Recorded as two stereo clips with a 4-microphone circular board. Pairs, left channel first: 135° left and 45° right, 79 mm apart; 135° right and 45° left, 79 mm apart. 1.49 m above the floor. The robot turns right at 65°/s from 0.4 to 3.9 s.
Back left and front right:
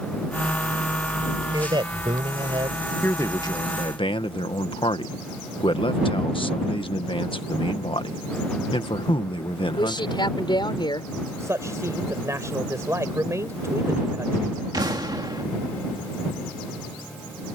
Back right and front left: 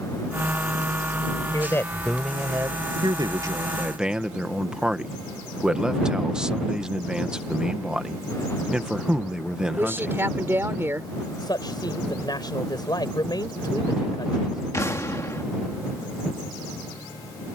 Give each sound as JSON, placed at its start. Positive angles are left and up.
{"t": 1.5, "sound": "a man speaking", "azimuth_deg": -90}
{"t": 3.0, "sound": "a man speaking", "azimuth_deg": 70}
{"t": 9.8, "sound": "a woman speaking", "azimuth_deg": 110}
{"t": 11.4, "sound": "a man speaking", "azimuth_deg": -100}
{"t": 14.7, "sound": "an explosion", "azimuth_deg": -80}